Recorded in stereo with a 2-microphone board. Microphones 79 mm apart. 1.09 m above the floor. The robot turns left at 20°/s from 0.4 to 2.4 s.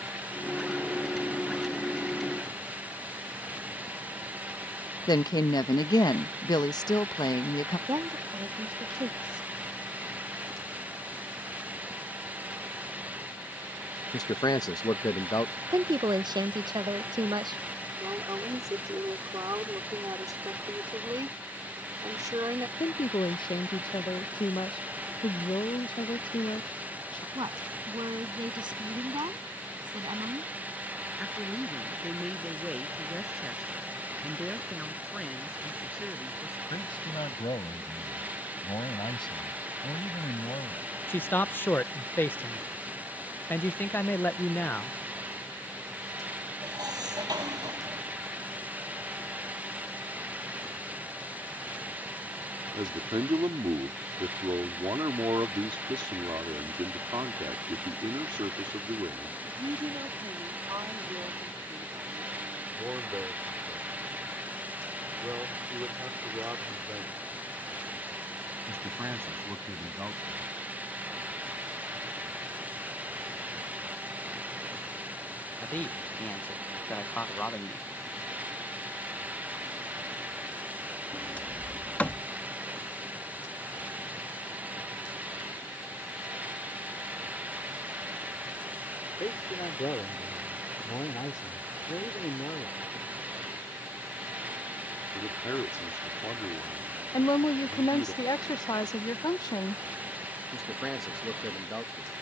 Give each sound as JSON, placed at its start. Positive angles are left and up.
{"t": 5.1, "sound": "a woman speaking", "side_deg": 60}
{"t": 7.9, "sound": "a woman speaking", "side_deg": -70}
{"t": 14.1, "sound": "a man speaking", "side_deg": 55}
{"t": 15.7, "sound": "a woman speaking", "side_deg": -65}
{"t": 18.0, "sound": "a woman speaking", "side_deg": -55}
{"t": 22.8, "sound": "a woman speaking", "side_deg": 80}
{"t": 27.4, "sound": "a woman speaking", "side_deg": -75}
{"t": 31.2, "sound": "a woman speaking", "side_deg": -5}
{"t": 36.7, "sound": "a man speaking", "side_deg": 85}
{"t": 41.1, "sound": "a man speaking", "side_deg": 25}
{"t": 46.6, "sound": "dishes clattering", "side_deg": -60}
{"t": 52.7, "sound": "a man speaking", "side_deg": -85}
{"t": 59.5, "sound": "a woman speaking", "side_deg": -75}
{"t": 62.8, "sound": "a man speaking", "side_deg": -30}
{"t": 68.7, "sound": "a man speaking", "side_deg": -30}
{"t": 75.6, "sound": "a man speaking", "side_deg": 20}
{"t": 81.1, "sound": "a sliding door", "side_deg": 20}
{"t": 89.2, "sound": "a man speaking", "side_deg": 50}
{"t": 95.1, "sound": "a man speaking", "side_deg": 35}
{"t": 97.1, "sound": "a woman speaking", "side_deg": 60}
{"t": 100.5, "sound": "a man speaking", "side_deg": 0}